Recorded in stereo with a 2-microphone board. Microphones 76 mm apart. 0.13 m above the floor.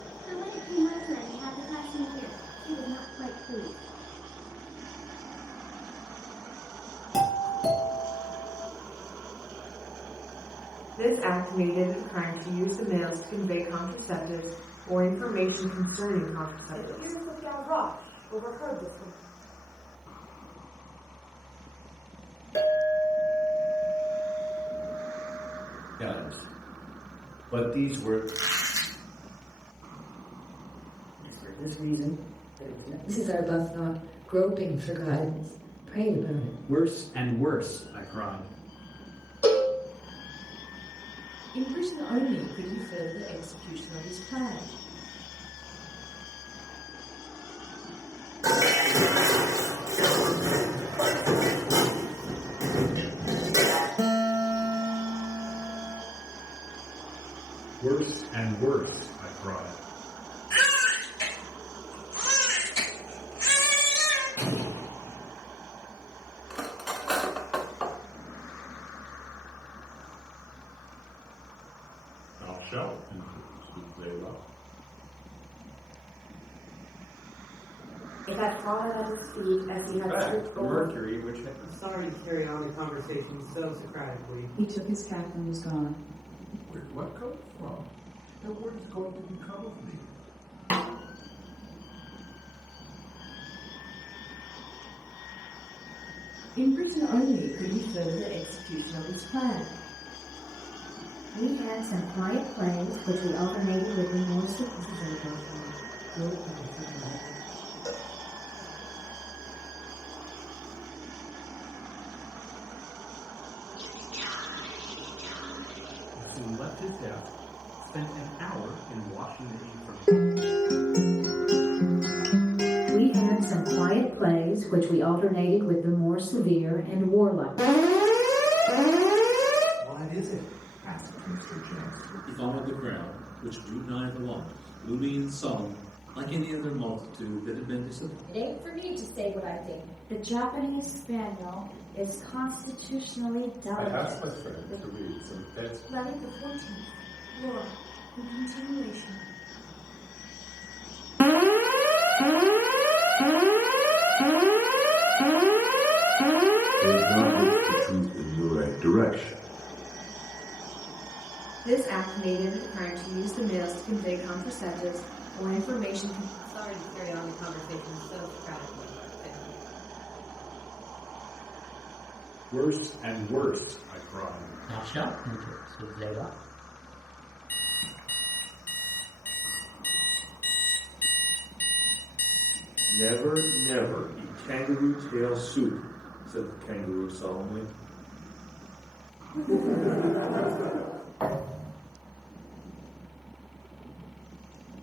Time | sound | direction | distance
0.3 | a woman speaking | 45° left (ahead or behind) | 1.9 m
7.1 | a doorbell | centre (ahead or behind) | 1.7 m
11.0 | a woman speaking | 20° left (ahead or behind) | 1.1 m
16.7 | a woman speaking | 25° left (ahead or behind) | 1.2 m
22.6 | a clink | 40° left (ahead or behind) | 1.0 m
26.0 | a man speaking | 5° left (ahead or behind) | 1.2 m
28.3 | a squeak | 45° right (ahead or behind) | 0.9 m
31.2 | a man speaking | 25° left (ahead or behind) | 1.4 m
33.0 | a woman speaking | 5° right (ahead or behind) | 1.5 m
36.7 | a man speaking | 15° left (ahead or behind) | 1.7 m
39.4 | a cowbell | 25° left (ahead or behind) | 2.5 m
41.5 | a woman speaking | 5° right (ahead or behind) | 1.4 m
48.4 | dishes clattering | 45° right (ahead or behind) | 1.1 m
54.0 | a guitar | 50° right (ahead or behind) | 0.8 m
57.8 | a man speaking | 15° right (ahead or behind) | 1.5 m
60.5 | a baby crying | 35° left (ahead or behind) | 2.5 m
64.4 | an explosion | 25° left (ahead or behind) | 0.6 m
66.5 | cutlery clinking | centre (ahead or behind) | 0.7 m
72.4 | a man speaking | 30° right (ahead or behind) | 1.5 m
78.3 | a woman speaking | 25° left (ahead or behind) | 1.1 m
79.9 | a man speaking | 5° left (ahead or behind) | 1.4 m
81.6 | a man speaking | 50° right (ahead or behind) | 1.7 m
84.6 | a woman speaking | 35° left (ahead or behind) | 2.5 m
86.7 | a man speaking | 15° right (ahead or behind) | 1.4 m
90.7 | a snare drum | 15° right (ahead or behind) | 0.7 m
96.6 | a woman speaking | 20° right (ahead or behind) | 2.0 m
101.3 | a woman speaking | 50° left (ahead or behind) | 1.8 m
104.8 | a woman speaking | 30° right (ahead or behind) | 1.3 m
107.8 | a cowbell | 40° left (ahead or behind) | 0.6 m
113.8 | whispering | 15° right (ahead or behind) | 2.0 m
116.2 | a man speaking | 20° right (ahead or behind) | 1.3 m
120.1 | a guitar | 10° left (ahead or behind) | 0.7 m
122.9 | a woman speaking | 25° left (ahead or behind) | 1.2 m
127.6 | an alarm | 50° left (ahead or behind) | 1.9 m
129.8 | a man speaking | 20° right (ahead or behind) | 2 m
132.3 | a man speaking | 5° right (ahead or behind) | 1.9 m
138.3 | a woman speaking | 10° right (ahead or behind) | 1.8 m
140.1 | a woman speaking | 15° left (ahead or behind) | 2 m
143.8 | a man speaking | 30° right (ahead or behind) | 1.8 m
145.9 | a woman speaking | 25° left (ahead or behind) | 1.2 m
151.2 | an alarm | 20° right (ahead or behind) | 0.8 m
156.8 | a man speaking | 5° right (ahead or behind) | 1.2 m
161.7 | a woman speaking | 5° right (ahead or behind) | 1.8 m
166.3 | a man speaking | 10° left (ahead or behind) | 1.1 m
172.5 | a man speaking | 15° left (ahead or behind) | 1.1 m
174.7 | a man speaking | 5° right (ahead or behind) | 2 m
177.5 | an alarm clock | 20° left (ahead or behind) | 1.0 m
182.9 | a man speaking | 10° right (ahead or behind) | 1.7 m
189.3 | laughter | 30° left (ahead or behind) | 1.9 m
191.2 | a thud | 15° left (ahead or behind) | 1.4 m